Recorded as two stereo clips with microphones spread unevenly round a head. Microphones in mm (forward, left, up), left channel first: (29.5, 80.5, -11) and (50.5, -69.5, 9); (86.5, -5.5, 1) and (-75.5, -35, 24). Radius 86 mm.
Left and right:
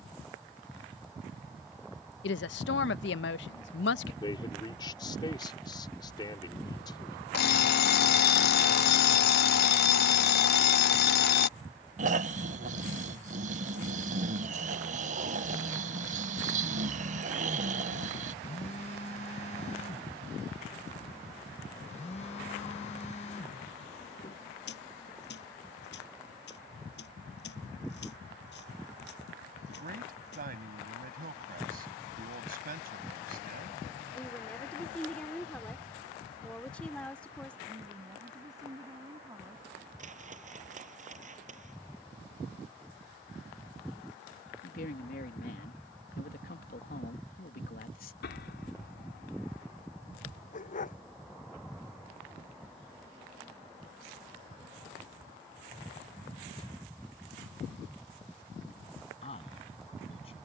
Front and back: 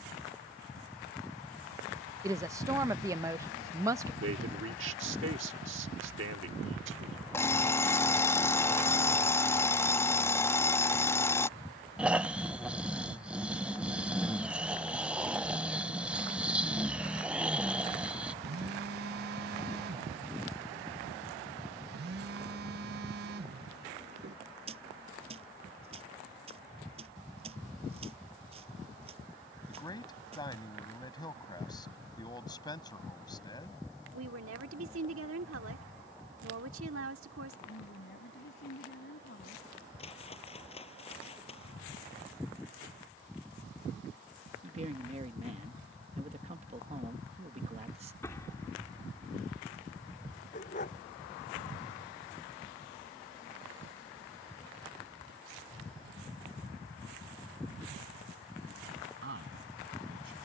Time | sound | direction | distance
2.2 | a woman speaking | 115° left | ?
4.2 | a man speaking | 165° left | ?
7.3 | an alarm clock | 90° left | ?
12.0 | snoring | 80° right | ?
18.4 | a phone buzzing | 155° left | ?
24.7 | a dropped coin | 135° left | ?
29.7 | a man speaking | 55° right | ?
34.1 | a woman speaking | 175° right | ?
37.7 | a woman speaking | 15° right | ?
40.0 | a whoosh | 45° right | ?
44.6 | a man speaking | 130° left | ?
48.2 | an explosion | 85° left | ?
50.5 | a dog barking | 60° left | ?
59.2 | a man speaking | 160° left | ?